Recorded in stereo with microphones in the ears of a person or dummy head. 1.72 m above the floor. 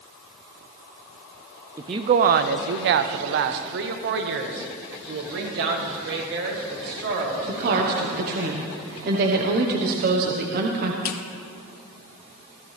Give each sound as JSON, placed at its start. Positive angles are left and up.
{"t": 1.8, "sound": "a woman speaking", "side_deg": -15, "distance_m": 0.5}
{"t": 7.5, "sound": "a woman speaking", "side_deg": -55, "distance_m": 1.2}
{"t": 11.1, "sound": "a clap", "side_deg": 50, "distance_m": 1.4}